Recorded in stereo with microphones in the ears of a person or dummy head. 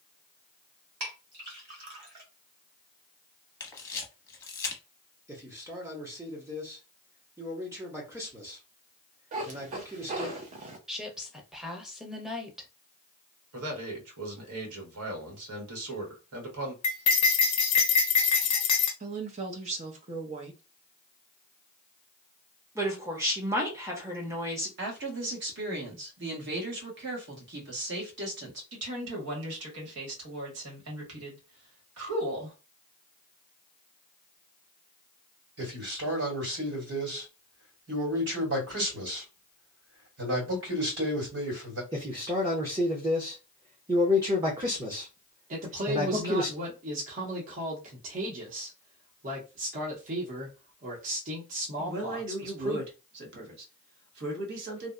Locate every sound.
1.0 s a clink: 50° right (ahead or behind), 0.8 m
3.6 s a camera shutter: 15° left (ahead or behind), 0.8 m
5.3 s a man speaking: 10° right (ahead or behind), 0.8 m
9.3 s a cat meowing: 35° right (ahead or behind), 0.5 m
10.9 s a woman speaking: 5° right (ahead or behind), 0.7 m
13.5 s a man speaking: 75° right (ahead or behind), 1.2 m
16.8 s cutlery clinking: 25° left (ahead or behind), 0.6 m
19.0 s a woman speaking: 30° right (ahead or behind), 0.5 m
22.8 s a woman speaking: 10° right (ahead or behind), 0.8 m
24.8 s a woman speaking: 55° right (ahead or behind), 1.1 m
28.7 s a woman speaking: 75° right (ahead or behind), 1.3 m
35.6 s a man speaking: 65° right (ahead or behind), 1.8 m
41.9 s a man speaking: 20° right (ahead or behind), 0.6 m
45.5 s a man speaking: 45° right (ahead or behind), 0.7 m
51.8 s a man speaking: 60° right (ahead or behind), 1.1 m